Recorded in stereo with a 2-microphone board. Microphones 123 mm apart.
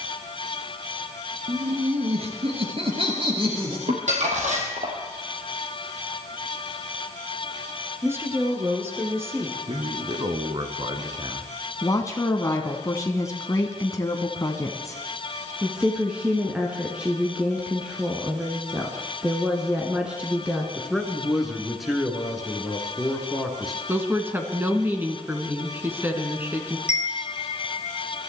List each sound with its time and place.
1.5 s laughter: 60° right (ahead or behind), 3 m; by 3.8 s 45° right (ahead or behind), 4 m
3.9 s crumpling: 75° right (ahead or behind), 3.5 m
8.0 s a woman speaking: 20° right (ahead or behind), 2.5 m
9.7 s a man speaking: 40° right (ahead or behind), 1.6 m
11.8 s a woman speaking: 25° left (ahead or behind), 1.1 m
15.6 s a woman speaking: 5° right (ahead or behind), 1.5 m
20.8 s a man speaking: centre (ahead or behind), 2.5 m
23.9 s a woman speaking: 20° right (ahead or behind), 1.6 m
26.9 s a chime: 65° left (ahead or behind), 2 m